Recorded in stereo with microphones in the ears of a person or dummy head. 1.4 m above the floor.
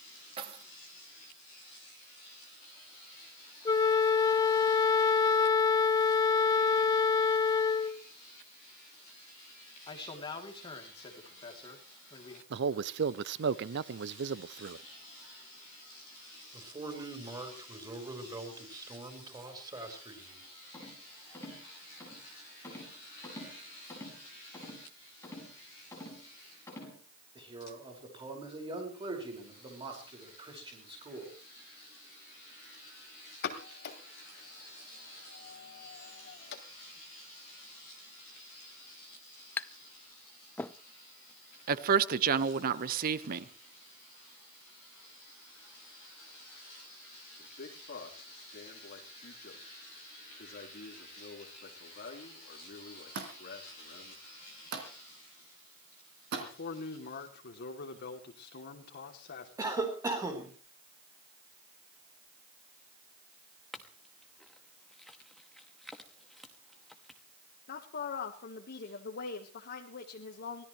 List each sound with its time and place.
0.4 s keys jangling: 30° right (ahead or behind), 1.8 m
3.6 s a flute: 25° left (ahead or behind), 0.7 m
9.9 s a man speaking: 25° left (ahead or behind), 3 m
12.5 s a man speaking: 60° right (ahead or behind), 0.6 m
16.5 s a man speaking: 20° right (ahead or behind), 5 m
20.7 s a rattle: 15° left (ahead or behind), 6.5 m
27.4 s a man speaking: 30° right (ahead or behind), 5.5 m
33.4 s a pop: 60° left (ahead or behind), 2 m
39.6 s tapping: 15° left (ahead or behind), 0.6 m
41.7 s a woman speaking: 50° right (ahead or behind), 1.2 m
47.4 s a man speaking: 50° left (ahead or behind), 3.5 m
53.1 s a thud: 60° right (ahead or behind), 3 m
56.4 s a man speaking: 55° left (ahead or behind), 3 m
59.6 s a cough: 20° right (ahead or behind), 4 m
63.7 s a clink: centre (ahead or behind), 0.9 m
67.7 s a woman speaking: 50° left (ahead or behind), 1.5 m